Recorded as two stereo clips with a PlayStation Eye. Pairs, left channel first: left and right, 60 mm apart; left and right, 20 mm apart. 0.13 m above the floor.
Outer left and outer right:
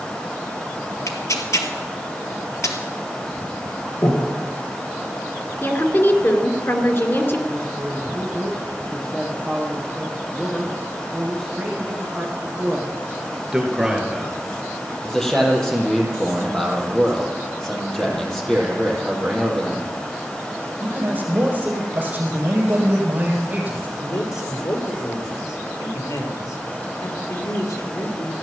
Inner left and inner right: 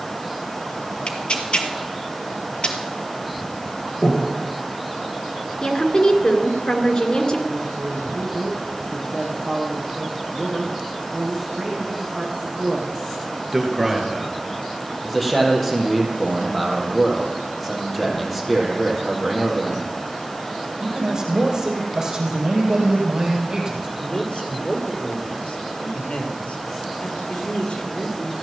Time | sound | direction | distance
1.1 | tearing paper | 55° left (ahead or behind) | 1.8 m
4.0 | breathing | 50° left (ahead or behind) | 5 m
5.6 | a woman speaking | 40° left (ahead or behind) | 2 m
7.5 | a man speaking | 10° left (ahead or behind) | 6 m
13.5 | a man speaking | 10° right (ahead or behind) | 2 m
15.0 | a man speaking | 5° left (ahead or behind) | 4 m
20.8 | a man speaking | 30° right (ahead or behind) | 4 m
24.0 | a man speaking | 65° left (ahead or behind) | 3.5 m